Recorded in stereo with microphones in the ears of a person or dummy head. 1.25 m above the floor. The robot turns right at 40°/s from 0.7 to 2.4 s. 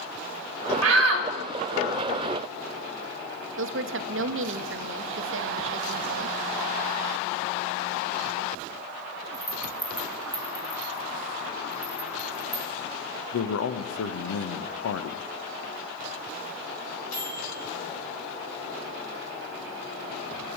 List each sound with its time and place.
0.8 s a shout: 70° right (ahead or behind), 1.9 m; by 1.3 s 55° right (ahead or behind), 1.9 m
3.6 s a woman speaking: 65° right (ahead or behind), 0.7 m
9.3 s a rattle: 10° right (ahead or behind), 1.3 m
13.3 s a man speaking: 75° left (ahead or behind), 1.0 m
17.1 s a microwave: 55° left (ahead or behind), 5 m